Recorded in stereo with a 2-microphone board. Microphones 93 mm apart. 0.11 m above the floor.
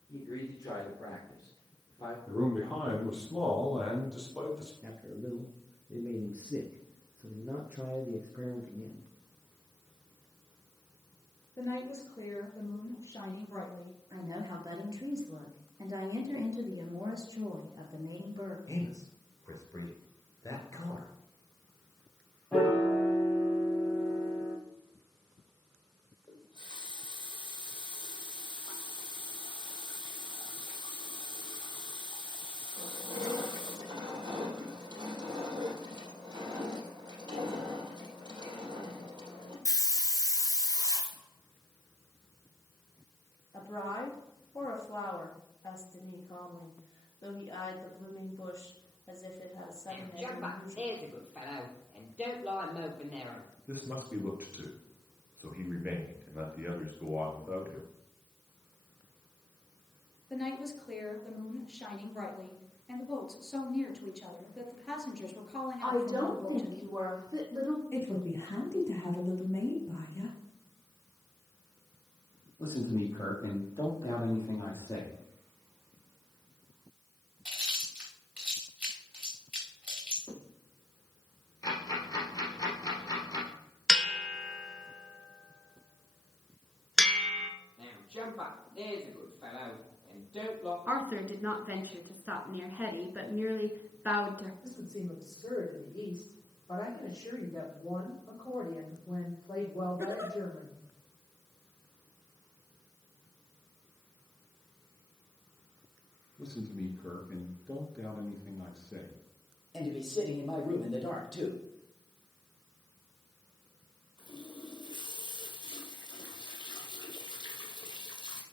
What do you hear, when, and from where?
0.1 s a man speaking: 40° left (ahead or behind), 3 m
2.3 s a man speaking: 5° left (ahead or behind), 3.5 m
4.8 s a man speaking: 20° right (ahead or behind), 1.6 m
11.6 s a woman speaking: 35° left (ahead or behind), 1.5 m
14.1 s a woman speaking: 40° right (ahead or behind), 2 m
18.7 s a man speaking: 35° left (ahead or behind), 2 m
22.5 s a piano: 5° left (ahead or behind), 4 m
26.3 s a running tap: 55° left (ahead or behind), 2.5 m
32.8 s crushing: 55° right (ahead or behind), 3.5 m
39.6 s a hiss: 40° left (ahead or behind), 2 m
43.5 s a woman speaking: 35° left (ahead or behind), 2.5 m
49.9 s a man speaking: 10° right (ahead or behind), 3 m
53.7 s a man speaking: 15° right (ahead or behind), 2 m
60.3 s a woman speaking: centre (ahead or behind), 2.5 m
65.8 s a woman speaking: 45° right (ahead or behind), 2.5 m
67.9 s a woman speaking: 30° left (ahead or behind), 2.5 m
72.6 s a man speaking: 30° left (ahead or behind), 3.5 m
77.5 s chewing: 5° right (ahead or behind), 5.5 m
80.3 s a crack: 35° left (ahead or behind), 3.5 m
81.6 s ticking: 35° left (ahead or behind), 3.5 m
83.9 s a bell: 10° left (ahead or behind), 0.7 m
87.8 s a man speaking: 10° right (ahead or behind), 4.5 m
90.9 s a woman speaking: 20° right (ahead or behind), 1.1 m
94.6 s a woman speaking: 35° left (ahead or behind), 4.5 m
100.0 s a giggle: 30° right (ahead or behind), 0.8 m
106.4 s a man speaking: 5° left (ahead or behind), 1.9 m
109.7 s a man speaking: centre (ahead or behind), 3.5 m
114.2 s a running tap: 60° left (ahead or behind), 1.7 m